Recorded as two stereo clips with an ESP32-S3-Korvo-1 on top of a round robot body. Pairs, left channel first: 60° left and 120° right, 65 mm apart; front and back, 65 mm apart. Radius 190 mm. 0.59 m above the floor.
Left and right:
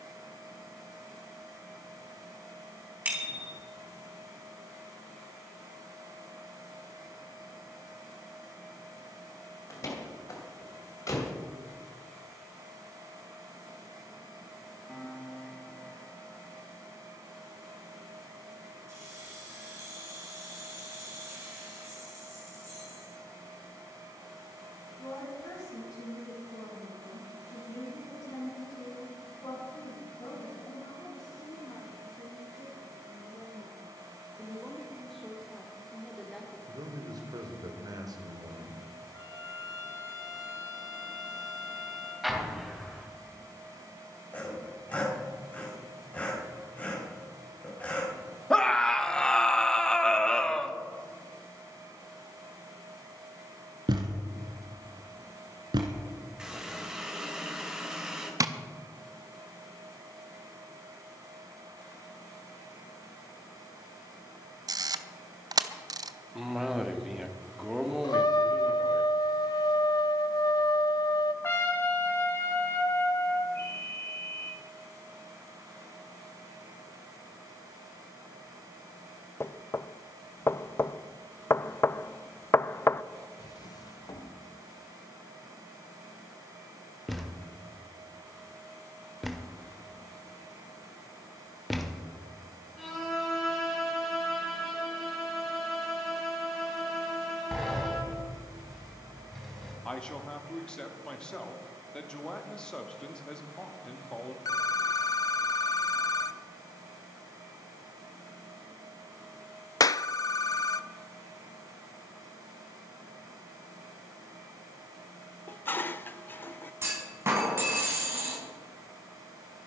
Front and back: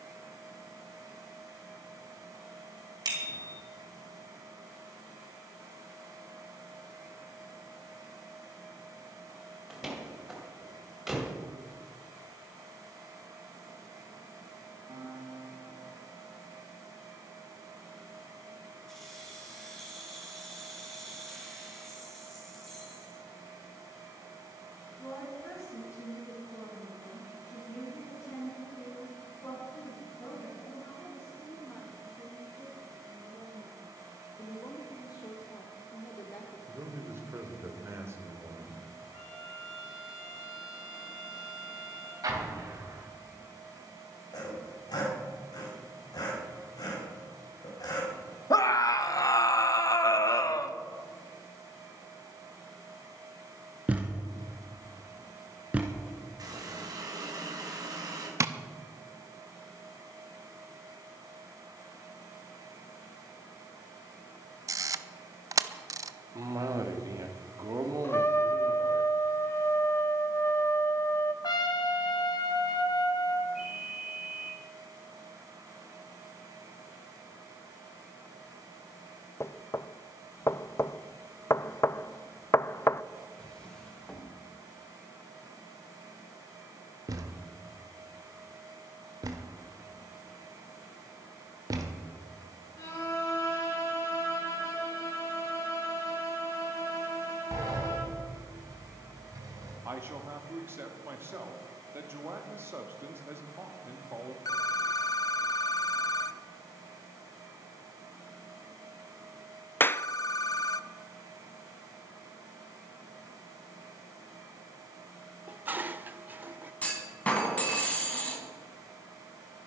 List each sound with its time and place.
3.0 s a bicycle bell: 175° left, 5 m
9.7 s a door slam: 95° left, 2.5 m
14.9 s a piano: 145° left, 4 m
18.9 s keys jangling: 85° right, 8 m
25.0 s a woman speaking: 45° left, 9.5 m
30.6 s a woman speaking: 55° left, 10 m
34.4 s a woman speaking: 25° right, 1.9 m
36.7 s a man speaking: 130° right, 2.5 m
39.1 s a violin: 30° left, 10 m
42.2 s an explosion: 150° left, 3.5 m
44.3 s sawing: 5° right, 5 m
48.5 s a scream: 20° right, 1.5 m
53.9 s a thud: 110° right, 1.5 m
56.4 s a running tap: 160° left, 3 m
58.4 s tapping: 140° right, 1.0 m
64.7 s a camera shutter: 140° right, 0.6 m
66.3 s a cough: 155° left, 1.9 m
68.0 s a trumpet: 55° left, 0.7 m
71.4 s a trumpet: straight ahead, 1.1 m
73.5 s a ringtone: 100° left, 4.5 m
79.4 s knocking: 25° left, 0.5 m
83.4 s a drawer: 80° left, 1.6 m
87.1 s a thud: 150° left, 1.3 m
92.8 s a violin: 35° right, 5.5 m
97.5 s a sliding door: 145° left, 2.0 m
99.8 s a man speaking: 135° left, 2.5 m
104.5 s a phone ringing: 30° left, 0.5 m
109.8 s a clap: 55° left, 0.5 m
115.5 s dishes clattering: 120° left, 0.7 m
116.8 s a clunk: 70° right, 3 m